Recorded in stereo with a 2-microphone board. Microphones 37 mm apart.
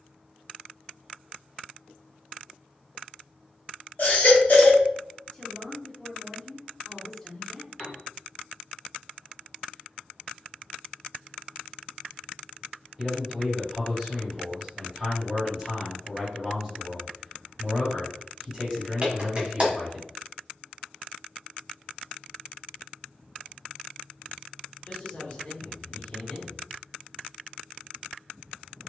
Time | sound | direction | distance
4.0 | a baby crying | 50° left (ahead or behind) | 1.1 m
5.3 | a woman speaking | 10° left (ahead or behind) | 0.9 m
7.8 | a piano | 40° left (ahead or behind) | 0.7 m
13.0 | a man speaking | 15° right (ahead or behind) | 1.7 m
19.0 | a clap | 30° right (ahead or behind) | 1.0 m
24.9 | a man speaking | 30° left (ahead or behind) | 1.3 m